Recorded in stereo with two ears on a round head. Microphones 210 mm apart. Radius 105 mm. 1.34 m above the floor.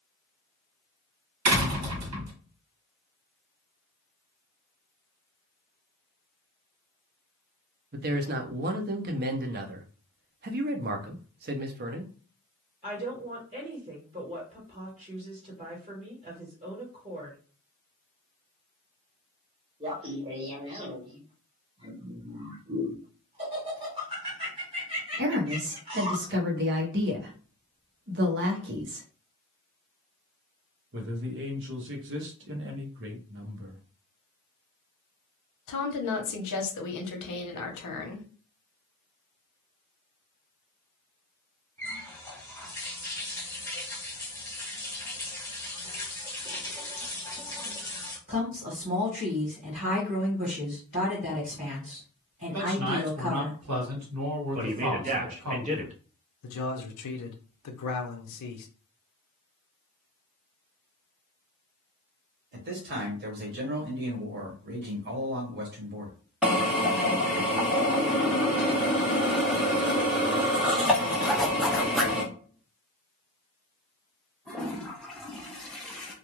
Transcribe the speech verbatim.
But there is not one of them to mend another. Have you read Markham? Said Miss Vernon. I don't want anything but what Papa chooses to buy for me of his own accord. Lucky for you know. Aramis had discovered the idea. The lackeys. Whether the angels exist in any great number. Tom did not suggest that we entertain in our turn. Clumps of small trees and high-growing bushes dotted that expanse. An Such ideal cover. Not pleasant, nor were but he made a dash and did it. The jaws retreated. The growling ceased. At this time, there was a general Indian war raging all along the western border.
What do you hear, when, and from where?
1.4 s a door slam: 80° right, 1.4 m
7.9 s a man speaking: 40° right (ahead or behind), 0.5 m
12.8 s a woman speaking: 25° right (ahead or behind), 1.2 m
19.8 s laughter: 25° right (ahead or behind), 1.3 m
25.2 s a woman speaking: 50° right (ahead or behind), 0.8 m
30.9 s a man speaking: 55° right (ahead or behind), 0.7 m
35.7 s a woman speaking: 85° left, 0.8 m
41.8 s a running tap: 10° left (ahead or behind), 1.0 m
48.3 s a woman speaking: 30° right (ahead or behind), 1.3 m
52.5 s a man speaking: 75° right (ahead or behind), 1.2 m
54.5 s a man speaking: 30° right (ahead or behind), 0.6 m
56.4 s a man speaking: 80° left, 0.6 m
62.5 s a man speaking: 45° right (ahead or behind), 0.8 m
66.4 s a drill: 5° right (ahead or behind), 0.8 m
71.2 s a zipper: centre (ahead or behind), 0.5 m
74.5 s a toilet flushing: centre (ahead or behind), 0.5 m